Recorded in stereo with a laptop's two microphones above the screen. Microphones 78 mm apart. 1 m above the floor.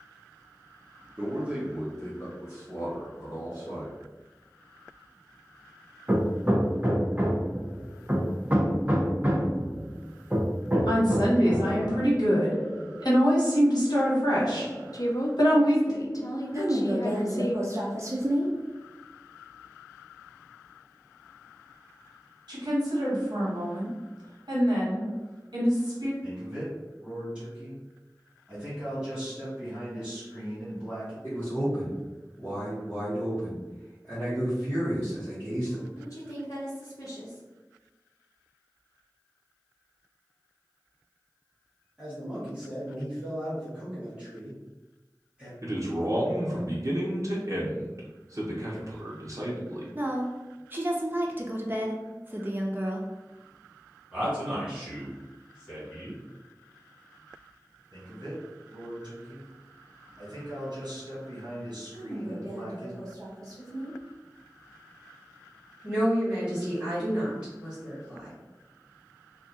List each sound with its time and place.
1.2 s a man speaking: 30° right (ahead or behind), 0.7 m; by 4.0 s 60° left (ahead or behind), 1.4 m
6.1 s hammering: 20° right (ahead or behind), 0.6 m
10.9 s a woman speaking: 65° left (ahead or behind), 1.3 m
14.9 s a woman speaking: 55° left (ahead or behind), 0.6 m
16.5 s a woman speaking: 40° right (ahead or behind), 0.5 m
22.5 s a woman speaking: 75° right (ahead or behind), 1.5 m
26.2 s a man speaking: 15° right (ahead or behind), 1.9 m
31.2 s a man speaking: 15° left (ahead or behind), 1.0 m
36.0 s a woman speaking: 45° left (ahead or behind), 1.0 m
42.0 s a man speaking: 15° right (ahead or behind), 1.1 m
45.6 s a man speaking: 45° right (ahead or behind), 0.8 m
50.0 s a woman speaking: 25° right (ahead or behind), 0.5 m
54.1 s a man speaking: 15° right (ahead or behind), 1.8 m
57.9 s a man speaking: 75° right (ahead or behind), 1.6 m
61.9 s a woman speaking: 55° right (ahead or behind), 1.6 m
65.8 s a woman speaking: 15° right (ahead or behind), 1.8 m